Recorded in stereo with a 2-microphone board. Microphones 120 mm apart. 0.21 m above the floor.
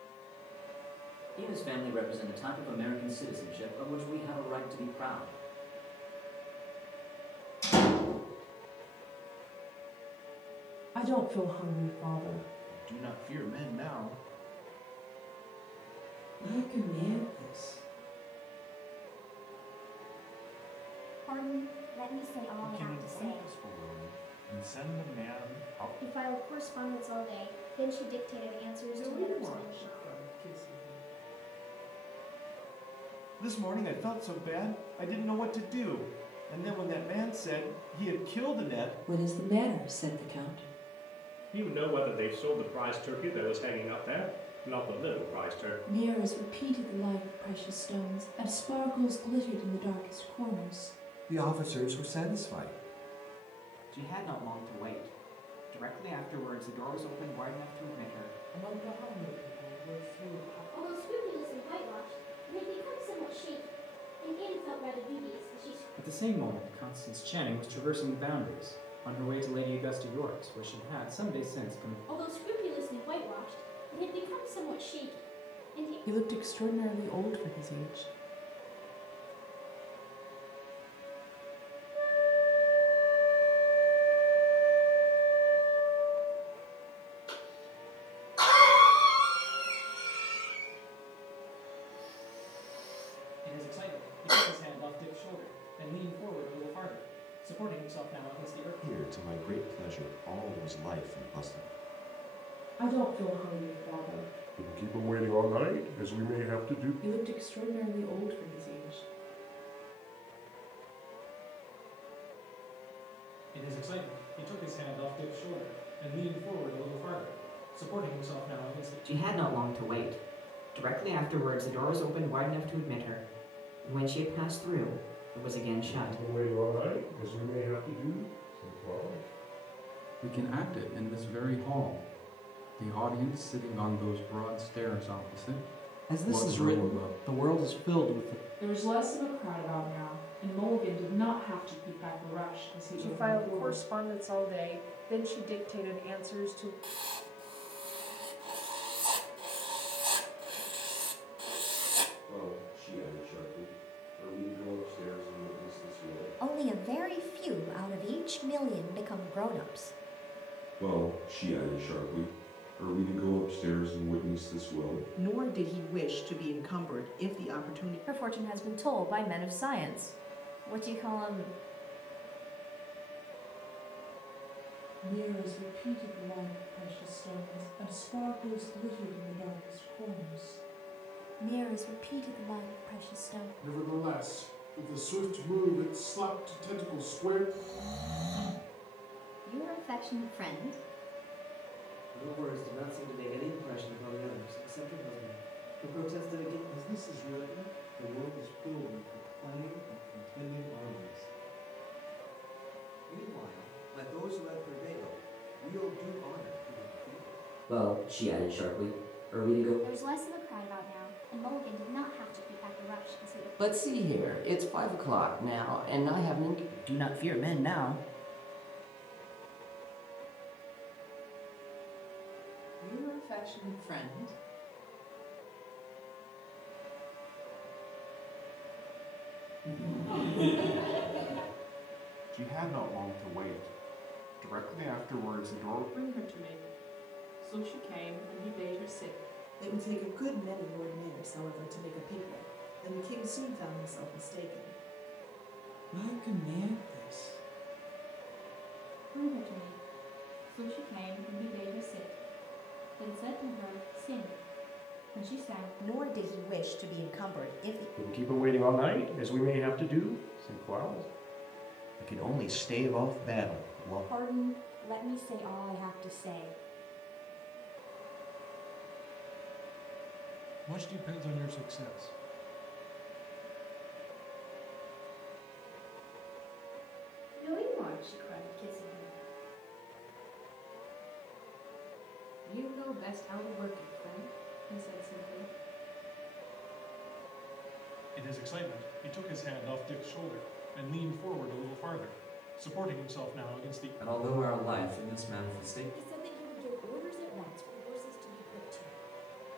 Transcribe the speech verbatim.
He and his family represent a type of American citizenship of which we have a right to be proud. I don't feel hungry, Father. Do not fear men now. I command this. Pardon, let me say all I have to say. And send the man out. He filed correspondence all day, then she dictated answers to letters and This morning I felt so bad, I didn't know what to do. And then when that man said he had killed Annette... What is the matter? Said the Count. You know whether they've sold the prize turkey that was hanging up there? Not the little prize turkey. Mirrors repeated the light of precious stones, and sparkles glittered in the darkest corners. The officers were satisfied. She had not long to wait. Directly afterwards, the door was opened wide enough to admit her. Among the hungry people were few. Although scrupulous and whitewashed, it had become somewhat shaky, and Anne felt rather dubious as she... At the same moment, Constance Channing was traversing the boundaries, on her way to Lady Augusta York's, where she had, some days since, come... Although scrupulously whitewashed, it had become somewhat shaky, and he... He looked extraordinarily old for his age. In his excitement, he took his hand off Dick's shoulder and leaned forward a little farther, supporting himself now against the earth. Here, to my great pleasure, all was life and bustle. I don't feel hungry, Father. We can keep him waiting all night, as we may have to do. He looked extraordinarily old for his age. In his excitement, he took his hand off Dick's shoulder and leaned forward a little farther, supporting himself now against the... She had not long to wait. Directly afterwards, the door was opened wide enough to admit her, and when she had passed through, it was again shut. We'll wait all night, as we may have to do. We can act it in this very hall. The audience sitting on those broad stairs opposite. As this is written, the world is filled with it. There was less of a crowd about now, and Mulligan did not have to keep back the rush as he... She filed correspondence all day, then she dictated answers to... Well, she added sharply, are we to go upstairs and witness this war? Only a very few out of each million become grown-ups. Well, she added sharply, are we to go upstairs and witness this will? Nor did he wish to be encumbered if the opportunity... Her fortune has been told by men of science. What do you call them? Mirrors repeated the light of precious stones, and sparkles glittered in the darkest corners. Mirrors repeated the light of precious stones. Nevertheless, with the swift move, it slapped a tentacle square... Your affectionate friend. Her words did not seem to make any impression upon the others, except her husband, who protested again. As this is written, the world is filled with proclaiming and contending armies. Meanwhile, let those who have prevailed wield due honor to the defeated. Well, she added sharply, are we to go? There's less of a crowd about now, and Mulligan did not have to keep back the rush as he... Let's see here, it's five o'clock now, and I haven't... Do not fear men now. Your affectionate friend. She had not long to wait. Directly afterwards, the door... Bring her to me. So she came, and he bade her sit. It would take a good many Lord Mayors, however, to make a people, and the king soon found himself mistaken. I command this. Bring her to me. So she came, and he bade her sit. Then said to her, sing. And she sang. Nor did he wish to be encumbered if he... We'll keep her waiting all night, as we may have to do, Saint Cloud. We can only stave off battle. Well, pardon, let me say all I have to say. Much depends on your success. No, you are, she cried, kissing him. You know best how to work it, friend, he said simply. In his excitement, he took his hand off Dick's shoulder and leaned forward a little farther, supporting himself now against the... And although our life in this manifestation... He said that he would give orders at once for horses to be put to.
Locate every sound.
1.4 s a man speaking: 10° right (ahead or behind), 5 m
7.6 s a door slam: 25° left (ahead or behind), 3 m
10.9 s a woman speaking: centre (ahead or behind), 1.4 m
12.7 s a man speaking: 10° right (ahead or behind), 1.5 m
16.4 s a woman speaking: 40° left (ahead or behind), 3.5 m
21.3 s a woman speaking: 25° left (ahead or behind), 1.8 m
22.6 s a man speaking: 10° right (ahead or behind), 1.5 m
26.0 s a woman speaking: 60° right (ahead or behind), 2 m
28.9 s a woman speaking: 30° left (ahead or behind), 3 m
33.4 s a man speaking: 30° left (ahead or behind), 1.6 m
39.1 s a woman speaking: 30° right (ahead or behind), 3.5 m
41.5 s a man speaking: 30° right (ahead or behind), 3 m
45.9 s a woman speaking: 30° left (ahead or behind), 3.5 m
51.3 s a man speaking: 20° right (ahead or behind), 1.3 m
53.9 s a man speaking: 40° left (ahead or behind), 1.7 m
58.5 s a woman speaking: 10° left (ahead or behind), 3 m
60.7 s a woman speaking: 5° right (ahead or behind), 4.5 m
66.0 s a man speaking: 40° right (ahead or behind), 2.5 m
72.1 s a woman speaking: 45° left (ahead or behind), 1.4 m
76.1 s a woman speaking: 30° left (ahead or behind), 1.1 m
81.9 s a flute: 15° right (ahead or behind), 4.5 m
87.3 s a cough: 35° left (ahead or behind), 3.5 m
93.5 s a man speaking: 25° left (ahead or behind), 1.6 m
98.8 s a man speaking: centre (ahead or behind), 1.4 m
102.8 s a woman speaking: 15° left (ahead or behind), 3 m
104.6 s a man speaking: 20° right (ahead or behind), 1.0 m
107.0 s a woman speaking: 10° right (ahead or behind), 3.5 m
113.5 s a man speaking: 25° left (ahead or behind), 3 m
119.0 s a man speaking: 50° right (ahead or behind), 2.5 m
125.8 s a man speaking: 30° left (ahead or behind), 4.5 m
130.2 s a man speaking: 5° right (ahead or behind), 2.5 m
136.1 s a man speaking: 40° left (ahead or behind), 1.3 m
138.6 s a woman speaking: 10° right (ahead or behind), 3.5 m
143.0 s a woman speaking: 20° right (ahead or behind), 1.1 m
146.8 s writing: 45° right (ahead or behind), 0.8 m
152.3 s a man speaking: centre (ahead or behind), 5 m
156.4 s a woman speaking: centre (ahead or behind), 1.0 m
160.8 s a man speaking: centre (ahead or behind), 2.5 m
165.2 s a woman speaking: centre (ahead or behind), 2.5 m
168.1 s a woman speaking: 15° right (ahead or behind), 1.0 m
175.0 s a woman speaking: 20° left (ahead or behind), 4 m
181.4 s a woman speaking: 20° left (ahead or behind), 1.0 m
183.6 s a man speaking: 50° right (ahead or behind), 2.5 m
187.5 s snoring: 35° right (ahead or behind), 3.5 m
189.5 s a woman speaking: 10° right (ahead or behind), 2.5 m
192.1 s a man speaking: 15° right (ahead or behind), 4.5 m
196.7 s a man speaking: 35° right (ahead or behind), 3.5 m
203.1 s a man speaking: 10° right (ahead or behind), 3 m
207.7 s a man speaking: 10° right (ahead or behind), 3 m
209.8 s a woman speaking: 20° right (ahead or behind), 1.1 m
213.6 s a woman speaking: 45° right (ahead or behind), 1.4 m
216.7 s a man speaking: 20° left (ahead or behind), 1.1 m
222.8 s a woman speaking: 30° left (ahead or behind), 3.5 m
229.7 s laughter: 60° left (ahead or behind), 2.5 m
232.3 s a man speaking: 35° right (ahead or behind), 1.5 m
235.9 s a woman speaking: centre (ahead or behind), 3 m
239.6 s a woman speaking: 35° right (ahead or behind), 2.5 m
245.9 s a woman speaking: 50° right (ahead or behind), 1.8 m
249.1 s a woman speaking: 55° right (ahead or behind), 2 m
255.8 s a woman speaking: 25° left (ahead or behind), 1.0 m
258.0 s a man speaking: 10° left (ahead or behind), 1.0 m
262.0 s a man speaking: 5° left (ahead or behind), 1.0 m
264.1 s a woman speaking: 45° right (ahead or behind), 1.4 m
270.7 s a man speaking: 5° right (ahead or behind), 1.0 m
277.4 s a woman speaking: 15° right (ahead or behind), 4 m
282.5 s a woman speaking: 35° left (ahead or behind), 2.5 m
288.2 s a man speaking: 10° left (ahead or behind), 1.7 m
294.0 s a man speaking: 20° left (ahead or behind), 3.5 m
295.9 s a woman speaking: 5° left (ahead or behind), 3 m